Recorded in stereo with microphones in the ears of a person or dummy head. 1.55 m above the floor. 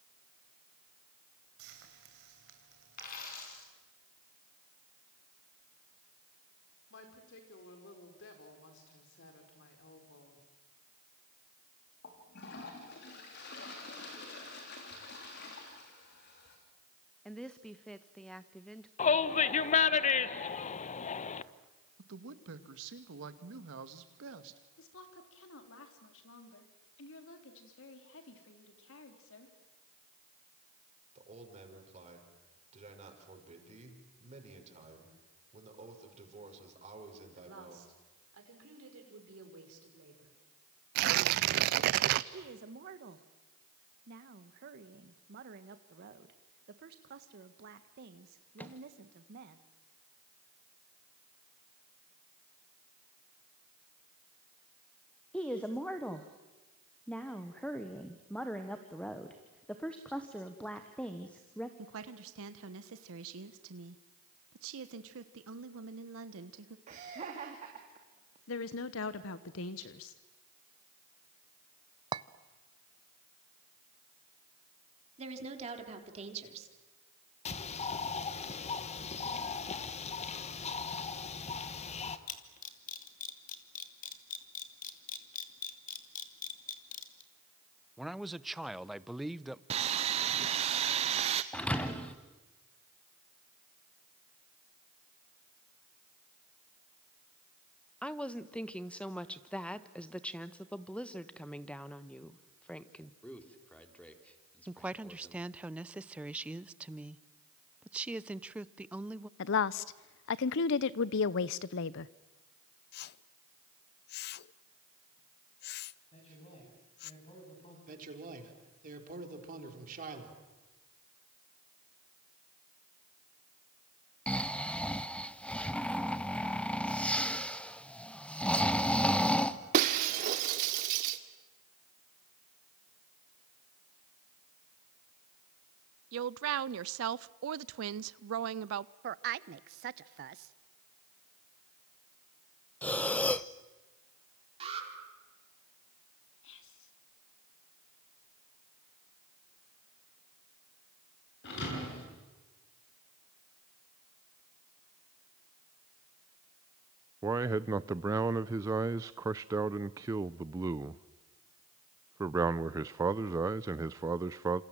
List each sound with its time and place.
1.6 s frying: 60° right (ahead or behind), 3 m
3.0 s a dropped coin: 55° left (ahead or behind), 8 m
6.9 s a woman speaking: 65° left (ahead or behind), 4.5 m
12.0 s a toilet flushing: 55° left (ahead or behind), 3.5 m
17.2 s a woman speaking: 5° left (ahead or behind), 1.1 m
19.0 s a shout: 40° left (ahead or behind), 1.4 m
22.0 s a man speaking: 70° right (ahead or behind), 2.0 m
24.8 s a woman speaking: 80° left, 3.5 m
31.1 s a man speaking: 40° right (ahead or behind), 5.5 m
37.4 s a woman speaking: 85° right, 6.5 m
41.0 s tearing paper: 50° right (ahead or behind), 0.6 m
42.3 s a woman speaking: 55° right (ahead or behind), 1.7 m
48.6 s a microwave: 10° left (ahead or behind), 0.9 m
55.3 s a woman speaking: 5° left (ahead or behind), 1.3 m
61.8 s a woman speaking: 85° right, 1.3 m
66.9 s laughter: 35° right (ahead or behind), 2.5 m
68.5 s a woman speaking: 70° left (ahead or behind), 1.1 m
72.1 s a clink: 30° right (ahead or behind), 0.7 m
75.2 s a woman speaking: 35° right (ahead or behind), 3.5 m
77.5 s a bird: 40° left (ahead or behind), 1.6 m
82.3 s a camera shutter: 45° left (ahead or behind), 2.5 m
88.0 s a man speaking: 5° right (ahead or behind), 0.8 m
89.7 s sawing: 30° right (ahead or behind), 0.7 m
91.5 s a thud: 5° left (ahead or behind), 1.7 m
98.0 s a woman speaking: 5° left (ahead or behind), 1.3 m
103.2 s a man speaking: 10° left (ahead or behind), 3.5 m
104.7 s a woman speaking: 10° right (ahead or behind), 0.8 m
109.4 s a woman speaking: 65° left (ahead or behind), 0.7 m
112.9 s a whoosh: 60° left (ahead or behind), 0.6 m
116.1 s a man speaking: 30° left (ahead or behind), 9 m
117.9 s a man speaking: 50° right (ahead or behind), 4 m
124.3 s snoring: 5° left (ahead or behind), 0.9 m
129.7 s breaking glass: 50° right (ahead or behind), 1.8 m
136.1 s a woman speaking: 75° right (ahead or behind), 0.5 m
139.0 s a woman speaking: 55° right (ahead or behind), 0.8 m
142.8 s breathing: 10° left (ahead or behind), 0.8 m
144.6 s an alarm: 30° right (ahead or behind), 5 m
146.4 s whispering: 80° left, 3 m
151.4 s a thud: 65° left (ahead or behind), 9 m
157.2 s a man speaking: 15° right (ahead or behind), 0.5 m